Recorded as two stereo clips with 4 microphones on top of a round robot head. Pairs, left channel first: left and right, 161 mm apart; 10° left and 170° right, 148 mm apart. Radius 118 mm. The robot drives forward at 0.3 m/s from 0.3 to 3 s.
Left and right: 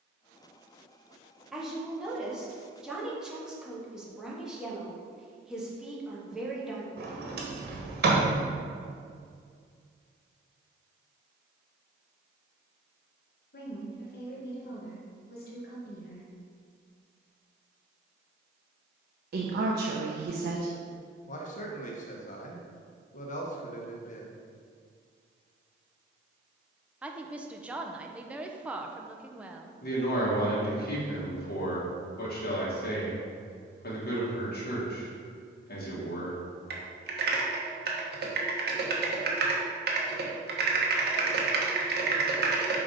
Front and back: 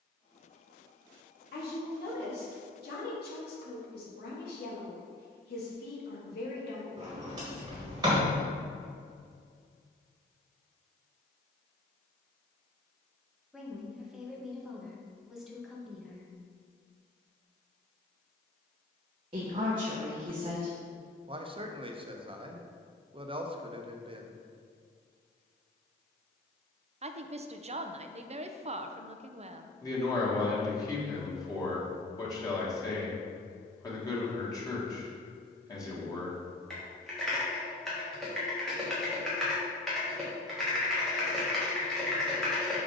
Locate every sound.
1.5 s a woman speaking: 5° right, 2 m
7.0 s a sliding door: 105° right, 1.3 m
13.5 s a woman speaking: 105° left, 1.7 m
19.3 s a woman speaking: 110° right, 0.6 m
21.3 s a man speaking: 135° left, 0.9 m
27.0 s a woman speaking: 170° right, 0.5 m
29.8 s a man speaking: 75° left, 1.8 m
36.7 s typing on a keyboard: 80° right, 1.2 m